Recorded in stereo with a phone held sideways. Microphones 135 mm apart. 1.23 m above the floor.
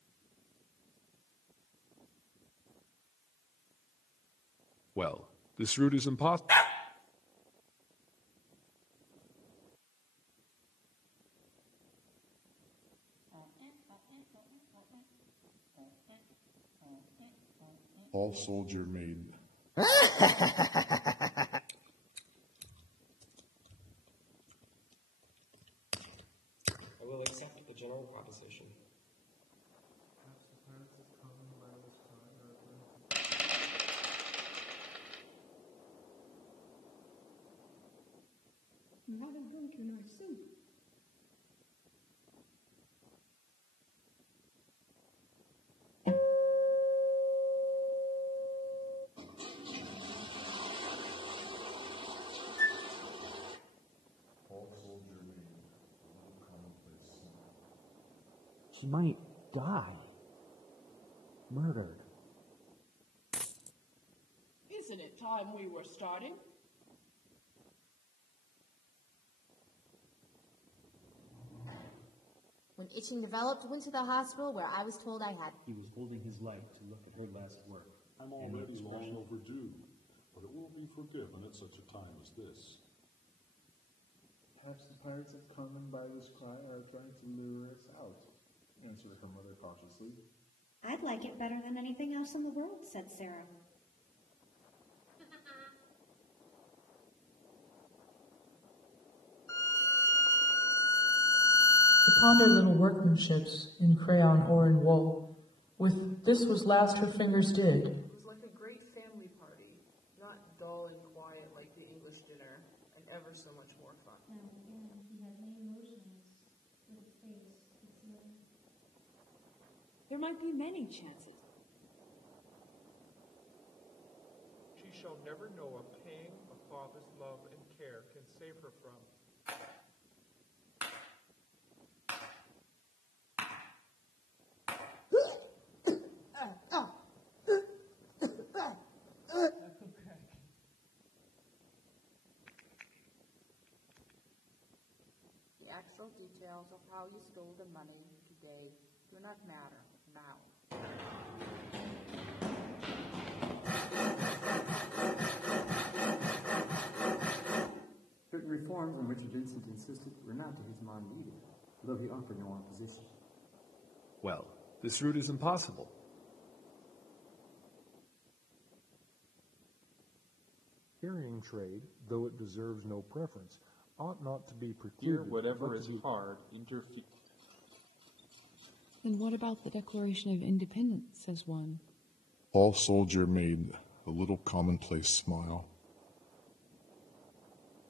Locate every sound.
5.0 s a man speaking: 10° left (ahead or behind), 0.6 m
6.5 s a dog barking: 20° left (ahead or behind), 1.9 m
13.3 s a squeak: 40° right (ahead or behind), 2.5 m
18.1 s a man speaking: 85° right, 2.0 m
19.8 s laughter: 30° left (ahead or behind), 0.6 m
21.7 s chewing: 65° right (ahead or behind), 1.8 m
27.0 s a man speaking: 70° left (ahead or behind), 4 m
30.2 s a man speaking: 15° right (ahead or behind), 10 m
33.1 s a rattle: 10° right (ahead or behind), 4 m
39.1 s a man speaking: 70° left (ahead or behind), 3 m
46.1 s a guitar: 80° left, 0.6 m
49.2 s a toilet flushing: 40° right (ahead or behind), 2.0 m
52.6 s a flute: 20° left (ahead or behind), 1.0 m
54.5 s a man speaking: 20° left (ahead or behind), 8 m
58.7 s a man speaking: 40° right (ahead or behind), 0.8 m
63.3 s a dropped coin: 5° left (ahead or behind), 0.5 m
64.7 s a woman speaking: 65° left (ahead or behind), 2.5 m
70.7 s a sliding door: 25° left (ahead or behind), 6.5 m
72.8 s a woman speaking: 30° left (ahead or behind), 1.9 m
75.7 s a man speaking: 60° right (ahead or behind), 2.5 m
78.2 s a man speaking: 45° left (ahead or behind), 4 m
84.6 s a man speaking: 55° left (ahead or behind), 2.5 m
90.8 s a woman speaking: 80° left, 3.5 m
95.2 s laughter: 5° right (ahead or behind), 5.5 m
99.5 s a violin: 25° left (ahead or behind), 0.7 m
102.1 s a woman speaking: 35° left (ahead or behind), 5.5 m
108.1 s a woman speaking: 25° left (ahead or behind), 4.5 m
114.3 s a woman speaking: 5° left (ahead or behind), 7 m
120.1 s a woman speaking: 60° left (ahead or behind), 2 m
124.8 s a woman speaking: centre (ahead or behind), 4.5 m
129.5 s a clap: 10° right (ahead or behind), 9.5 m
135.1 s a shout: 30° left (ahead or behind), 0.8 m
139.6 s a crack: 10° left (ahead or behind), 3.5 m
145.6 s a woman speaking: 30° right (ahead or behind), 3.5 m
150.7 s running footsteps: 15° right (ahead or behind), 8.5 m; by 153.5 s centre (ahead or behind), 9 m
153.6 s sawing: 10° left (ahead or behind), 2.5 m
158.3 s a man speaking: 25° left (ahead or behind), 3.5 m
164.2 s a man speaking: 20° left (ahead or behind), 1.2 m
171.0 s a man speaking: 30° right (ahead or behind), 0.8 m
175.0 s a man speaking: 45° right (ahead or behind), 1.6 m
177.1 s a squeak: 40° right (ahead or behind), 7.5 m
179.0 s a woman speaking: 55° left (ahead or behind), 0.7 m
182.5 s a man speaking: 65° left (ahead or behind), 0.5 m